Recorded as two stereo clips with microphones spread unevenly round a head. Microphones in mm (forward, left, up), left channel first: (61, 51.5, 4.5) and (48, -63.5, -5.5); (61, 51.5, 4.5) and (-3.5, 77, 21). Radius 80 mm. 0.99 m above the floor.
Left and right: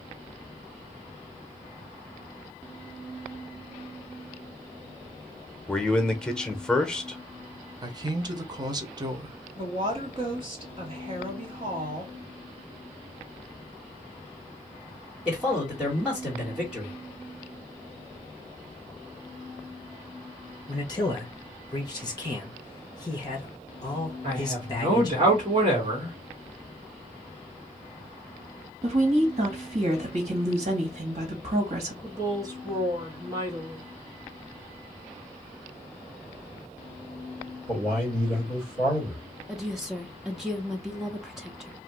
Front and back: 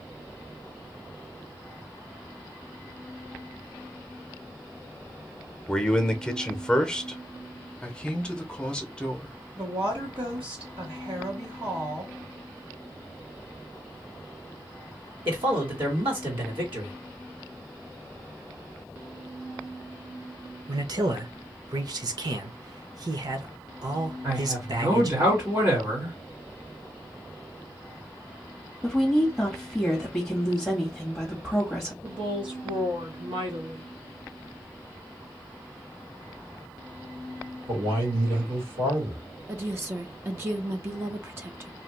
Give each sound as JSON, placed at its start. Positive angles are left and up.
{"t": 5.7, "sound": "a man speaking", "azimuth_deg": 0, "distance_m": 0.8}
{"t": 7.8, "sound": "a man speaking", "azimuth_deg": -75, "distance_m": 0.8}
{"t": 9.6, "sound": "a woman speaking", "azimuth_deg": -160, "distance_m": 2.0}
{"t": 15.2, "sound": "a man speaking", "azimuth_deg": 180, "distance_m": 1.8}
{"t": 20.7, "sound": "a man speaking", "azimuth_deg": 145, "distance_m": 0.9}
{"t": 24.2, "sound": "a man speaking", "azimuth_deg": -135, "distance_m": 1.5}
{"t": 28.8, "sound": "a woman speaking", "azimuth_deg": -105, "distance_m": 1.7}
{"t": 32.0, "sound": "a woman speaking", "azimuth_deg": -165, "distance_m": 0.9}
{"t": 37.7, "sound": "a man speaking", "azimuth_deg": 175, "distance_m": 1.8}
{"t": 39.5, "sound": "a woman speaking", "azimuth_deg": -165, "distance_m": 0.6}